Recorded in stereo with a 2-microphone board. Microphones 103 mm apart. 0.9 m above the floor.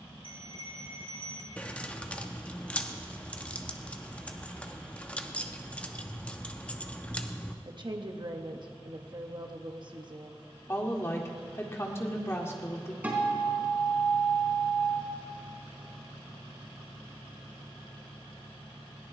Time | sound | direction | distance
0.2 | a bell | 50° left (ahead or behind) | 2 m
1.6 | keys jangling | 10° left (ahead or behind) | 0.8 m
7.7 | a woman speaking | 45° right (ahead or behind) | 1.4 m
10.7 | a woman speaking | 25° left (ahead or behind) | 1.9 m
13.0 | a guitar | 15° right (ahead or behind) | 4 m